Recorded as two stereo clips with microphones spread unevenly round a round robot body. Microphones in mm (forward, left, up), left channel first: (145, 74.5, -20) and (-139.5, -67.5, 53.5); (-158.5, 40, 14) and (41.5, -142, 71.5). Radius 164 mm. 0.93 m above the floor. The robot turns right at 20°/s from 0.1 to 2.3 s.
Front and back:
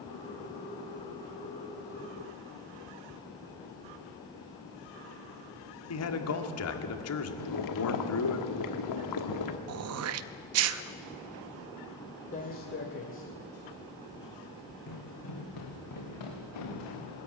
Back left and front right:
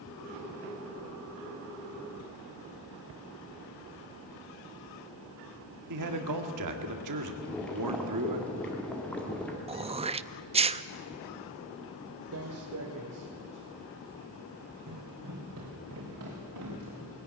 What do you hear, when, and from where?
5.9 s a man speaking: 15° right, 1.7 m
7.4 s boiling: 50° left, 1.3 m
9.7 s throat clearing: 110° right, 0.6 m
12.3 s footsteps: 45° right, 1.9 m; by 17.2 s straight ahead, 4.5 m